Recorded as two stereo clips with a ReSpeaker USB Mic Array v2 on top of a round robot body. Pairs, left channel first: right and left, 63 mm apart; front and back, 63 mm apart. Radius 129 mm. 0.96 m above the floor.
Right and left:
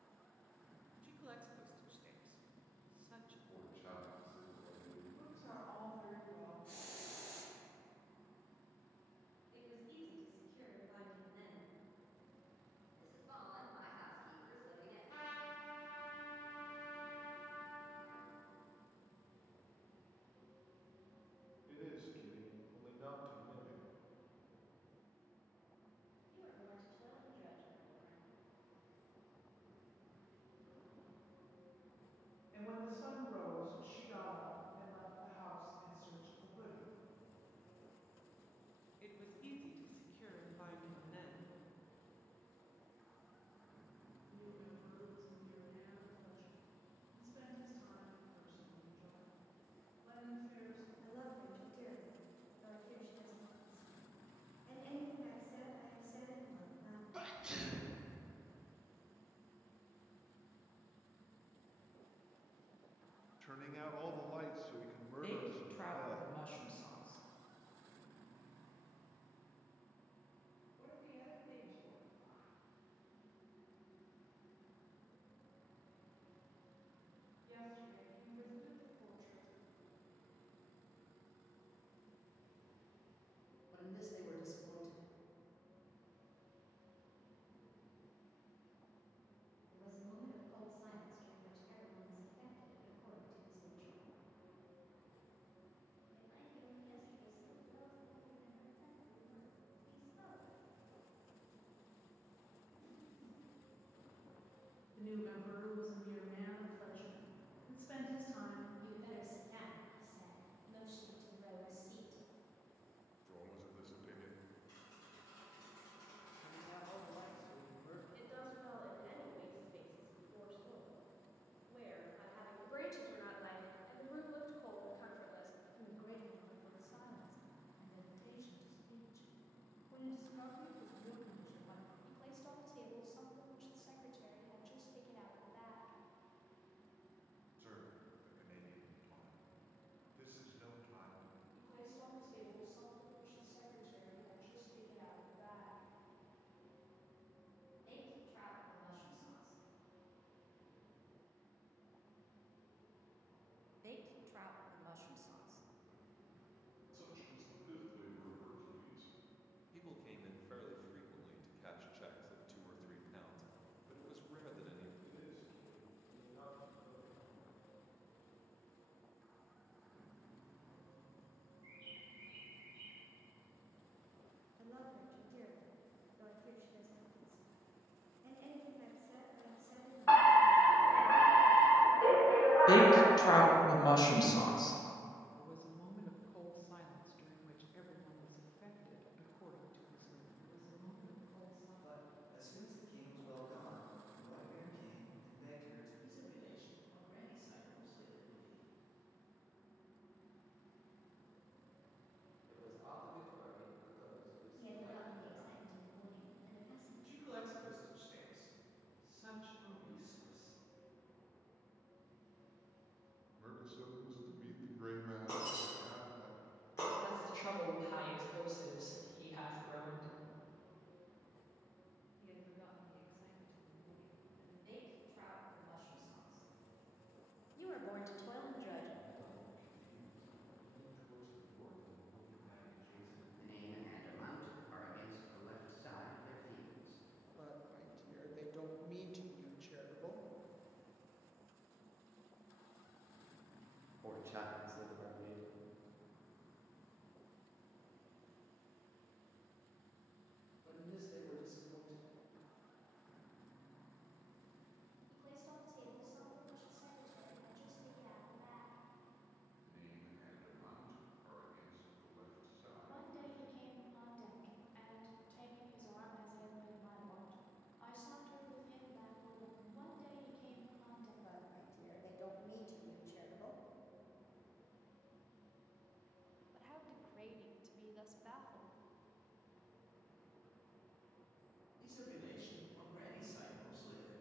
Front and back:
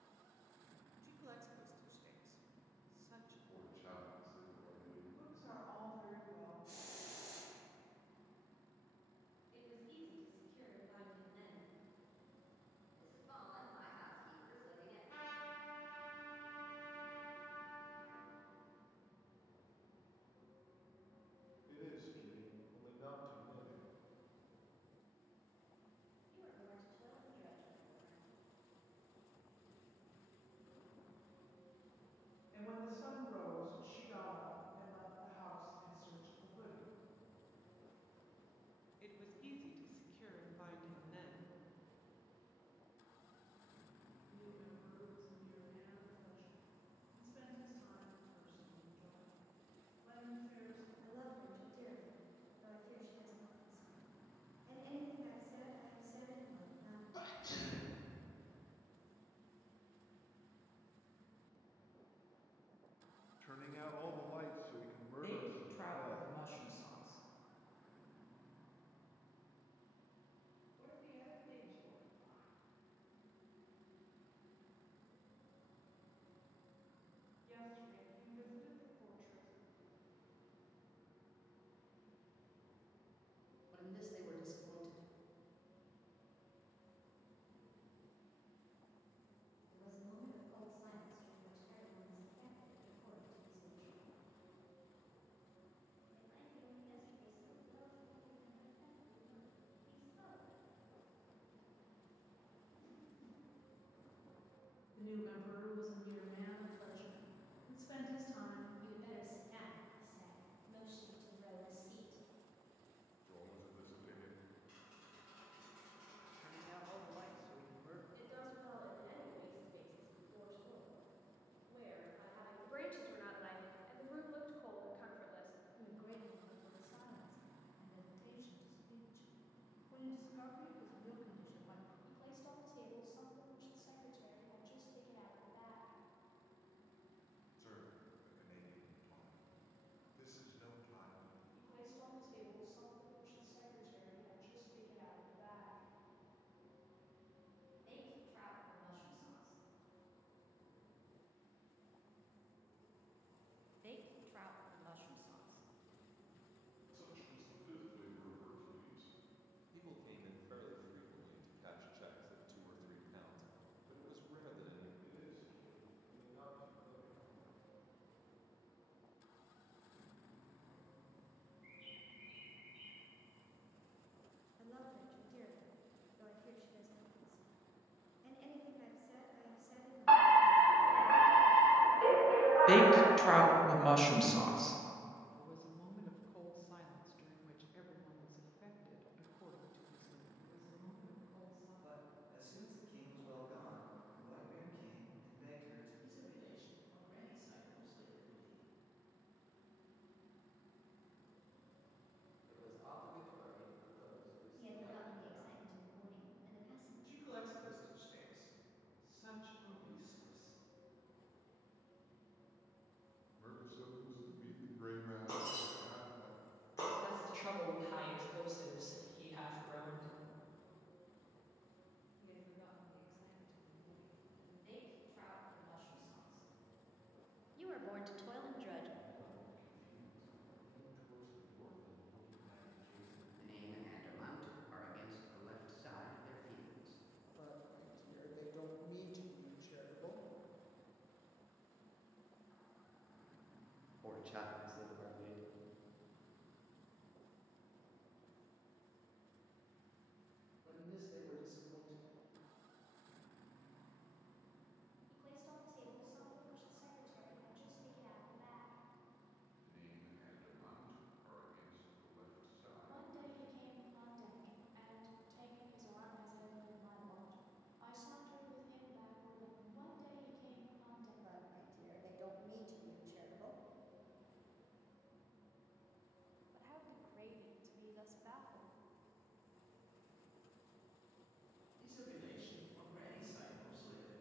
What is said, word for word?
Would you collect postage stamps? Such poor choice. Books are all very well, but It was easy to secure and find him then. Missus Bond, my housekeeper's living at... It is, Kitty, only not too heavy. You are going to twelve and Dresden, boyfriend. And when the sun rose, she got up and left the house in search of the hoodie. It was easy to secure and find him then. He knew no hurt was near an hour of pleasure, and spent his time in personal enjoyment, planning affairs. I love Rachel dearly, though I fear she doesn't love me so. And anything I've said, I have said in love, not... Turning out all the lights so we can murder us. Baked trout with mushroom sauce. What are the other things you want to buy? Yesterday, you visited the fortress. But in this they were disappointed. There was a moment of cold silence during which everyone was affected according to his nature. In my feeling yesterday so well together that her husband would be spoke. The new emperor was a mere man of pleasure, and spent his time... You had better sit down, he said, motioning to throw a seat. Drawers of this opinion. Turning out all the lights so we can murder. It does well in any weak spaces before school, where, not having the branches were not lighted, and the room looked cold and comfortless, and a great awkward silence and hesitation to speech. When a discovery was real condition, he placed on the table something which the secretary had just taken out of the bag. Sir, the Canadian tonic. This is no time. He placed on the table something which the secretary had just taken out of the bag. Baked trout with mushroom sauce. Baked trout with mushroom sauce. Such was the fifth labor of Hercules. People came in fairly frequently to cash checks of two or three pounds, but it was rare that any... It is not... I love Rachel dearly, though I fear she doesn't love me. And anything I've said, I have said in Baked trout with mushroom sauce. There was a moment of cold silence during which everyone was affected according to his nature. There was a moment of cold silence. But as soon as the king was well gone, the White-Beard came and begged her to... He's a relation, on Granny's side mostly, I believe. It was oddly McFlurry who proposed this. He had the lovely excitement in the morning, and the fascination... She collects postage stamps. Such a useless... Murgatroyd to meet the gray man. That's the trouble with high explosives, he half groaned. He had forgotten the excitement in the morning. And baked trout with mushroom sauce. You were born to toil and drudge. I got a little confused. He leaned towards the door, then looking back at Jason. The name and amount are against the left side of their fields. But, my dear, they don't mean to be charitable. Poor child, said the barmaid. But in this they were disappointed. He placed on the table something which the secretary had just taken out of the bag. Name and amount are against the left side. One day he came upon deck, and, taking his arm as ever in my wont, I sauntered with him back the way. One day he came upon deck. But, my dear, they don't mean to be charitable. But how degrading to be thus baffled. He's a relation, on Granny's side mostly, I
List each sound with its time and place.
1.0 s a man speaking: 155° left, 0.5 m
3.5 s a man speaking: 35° right, 1.4 m
5.2 s a woman speaking: 45° right, 1.4 m
6.6 s a hiss: 20° right, 1.5 m
9.5 s a woman speaking: 75° left, 1.6 m
12.9 s a woman speaking: 70° left, 1.4 m
15.1 s a trumpet: 65° right, 1.4 m
21.7 s a man speaking: 15° left, 0.8 m
26.3 s a woman speaking: 90° right, 1.7 m
32.5 s a woman speaking: 40° right, 1.0 m
39.0 s a woman speaking: 55° right, 0.6 m
44.3 s a woman speaking: 105° left, 1.1 m
51.0 s a woman speaking: 145° right, 1.3 m
57.1 s a sneeze: 10° left, 0.5 m
63.4 s a man speaking: 5° right, 0.5 m
65.2 s a woman speaking: 25° right, 0.5 m
70.8 s a woman speaking: 60° right, 1.7 m
77.4 s a woman speaking: 105° left, 1.0 m
83.7 s a man speaking: 80° right, 1.1 m
89.7 s a woman speaking: 5° right, 0.9 m
96.1 s a woman speaking: 105° right, 2.0 m
102.8 s a whoosh: straight ahead, 1.1 m
105.0 s a woman speaking: 25° right, 0.9 m
108.8 s a woman speaking: 110° left, 1.3 m
113.2 s a man speaking: 10° right, 0.6 m
114.7 s tapping: 105° right, 1.9 m
116.4 s a man speaking: 100° right, 0.5 m
118.1 s a woman speaking: 165° left, 0.9 m
122.6 s a woman speaking: 70° right, 0.7 m
125.8 s a woman speaking: 50° right, 0.6 m
132.1 s a woman speaking: 5° right, 0.8 m
137.6 s a man speaking: 35° left, 0.7 m
141.5 s a woman speaking: 40° right, 1.3 m
147.8 s a woman speaking: 105° right, 1.5 m
153.8 s a woman speaking: 125° left, 0.5 m
156.9 s a man speaking: 115° left, 1.2 m
159.7 s a man speaking: 175° right, 0.5 m
165.0 s a man speaking: 115° right, 1.8 m
171.6 s a bird: 90° left, 0.9 m
174.6 s a woman speaking: 100° left, 0.6 m
180.1 s a fire alarm: 70° right, 1.6 m
182.7 s a woman speaking: 85° right, 0.5 m
185.3 s a woman speaking: 50° right, 0.5 m
190.4 s a woman speaking: 60° right, 1.4 m
191.8 s a man speaking: 115° right, 1.2 m
196.0 s a man speaking: 90° right, 1.2 m
202.5 s a man speaking: 85° left, 1.8 m
204.6 s a woman speaking: 85° right, 1.3 m
207.0 s a man speaking: 15° left, 1.7 m
213.4 s a man speaking: 20° left, 0.7 m
215.3 s breaking glass: 45° right, 0.7 m
217.0 s a woman speaking: 95° right, 1.9 m
222.2 s a woman speaking: 25° right, 0.8 m
224.6 s a woman speaking: 80° left, 1.7 m
227.6 s a woman speaking: 100° right, 0.7 m
229.0 s a man speaking: 130° right, 1.5 m
233.4 s a man speaking: 85° right, 0.7 m
237.4 s a woman speaking: 5° left, 0.6 m
244.0 s a man speaking: 115° left, 0.7 m
250.6 s a man speaking: 140° right, 1.2 m
255.1 s a woman speaking: 105° left, 1.1 m
259.6 s a man speaking: 125° left, 1.2 m
262.8 s a woman speaking: 160° right, 0.8 m
269.7 s a woman speaking: 20° left, 0.9 m
271.2 s a woman speaking: 135° right, 0.6 m
276.5 s a woman speaking: 165° left, 0.5 m
281.8 s a man speaking: 80° right, 1.9 m